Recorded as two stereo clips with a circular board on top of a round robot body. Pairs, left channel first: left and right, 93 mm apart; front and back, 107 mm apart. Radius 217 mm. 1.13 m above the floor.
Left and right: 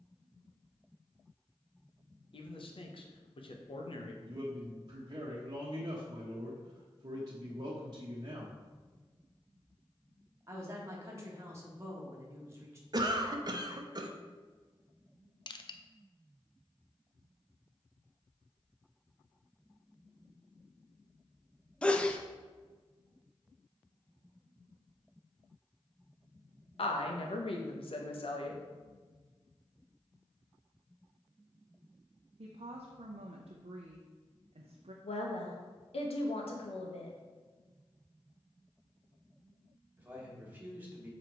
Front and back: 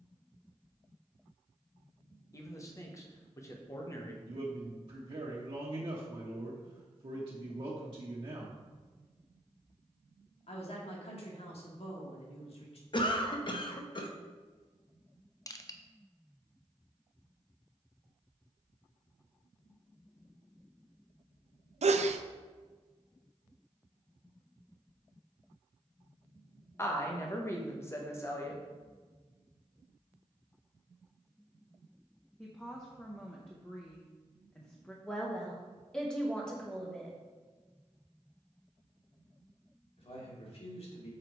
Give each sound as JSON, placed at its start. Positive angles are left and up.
{"t": 2.3, "sound": "a man speaking", "azimuth_deg": 65, "distance_m": 1.2}
{"t": 4.3, "sound": "a man speaking", "azimuth_deg": -135, "distance_m": 1.2}
{"t": 10.5, "sound": "a woman speaking", "azimuth_deg": -30, "distance_m": 1.7}
{"t": 12.9, "sound": "a cough", "azimuth_deg": -45, "distance_m": 1.0}
{"t": 15.5, "sound": "crushing", "azimuth_deg": 55, "distance_m": 0.7}
{"t": 21.8, "sound": "a sneeze", "azimuth_deg": 170, "distance_m": 0.6}
{"t": 26.8, "sound": "a woman speaking", "azimuth_deg": 65, "distance_m": 1.1}
{"t": 32.4, "sound": "a woman speaking", "azimuth_deg": -80, "distance_m": 0.6}
{"t": 35.0, "sound": "a woman speaking", "azimuth_deg": 85, "distance_m": 1.4}
{"t": 40.0, "sound": "a man speaking", "azimuth_deg": -20, "distance_m": 2.5}